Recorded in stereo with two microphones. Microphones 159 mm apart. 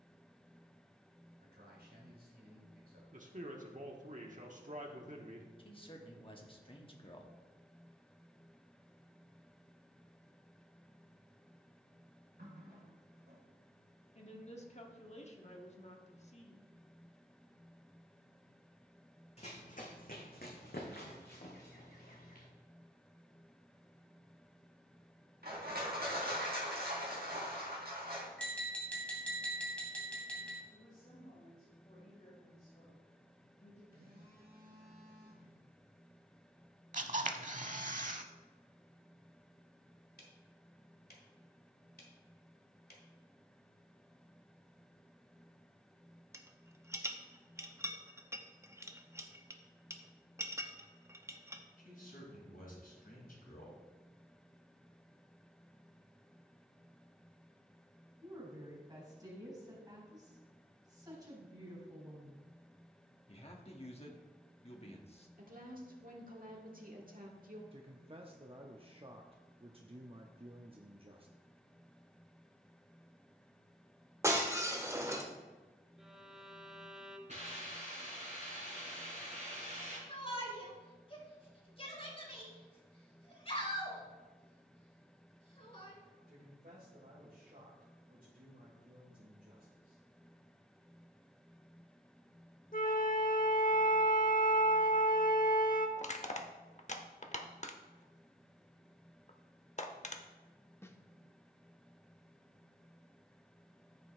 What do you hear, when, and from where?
1.4 s a man speaking: 80° right, 3.5 m
3.1 s a man speaking: 50° right (ahead or behind), 1.1 m
5.6 s a man speaking: 35° left (ahead or behind), 1.1 m
12.4 s a running tap: 75° right (ahead or behind), 1.7 m
14.2 s a woman speaking: 45° left (ahead or behind), 1.1 m
19.4 s running footsteps: 45° left (ahead or behind), 1.9 m; by 22.4 s 60° left (ahead or behind), 3.5 m
25.4 s crushing: 80° right, 3.5 m
28.4 s tapping: 5° left (ahead or behind), 2 m
30.7 s a woman speaking: 70° left (ahead or behind), 4 m
33.9 s a phone buzzing: 65° right (ahead or behind), 1.7 m
36.9 s a camera shutter: 50° right (ahead or behind), 0.7 m
40.2 s ticking: 75° left (ahead or behind), 1.6 m
46.3 s a rattle: 15° right (ahead or behind), 0.7 m
51.8 s a man speaking: 60° left (ahead or behind), 3 m
58.2 s a woman speaking: 25° right (ahead or behind), 4 m
63.3 s a man speaking: 40° left (ahead or behind), 1.1 m
65.4 s a woman speaking: 60° right (ahead or behind), 1.5 m
67.7 s a man speaking: 35° right (ahead or behind), 0.6 m
74.2 s breaking glass: 20° right (ahead or behind), 1.3 m
76.0 s a violin: 5° right (ahead or behind), 0.8 m
77.3 s a hiss: 45° right (ahead or behind), 3.5 m
80.1 s a shout: 35° left (ahead or behind), 3 m
86.3 s a man speaking: 60° right (ahead or behind), 3.5 m
92.7 s a flute: 60° left (ahead or behind), 0.7 m
96.0 s crushing: 45° left (ahead or behind), 0.7 m
100.8 s a snare drum: 15° left (ahead or behind), 0.6 m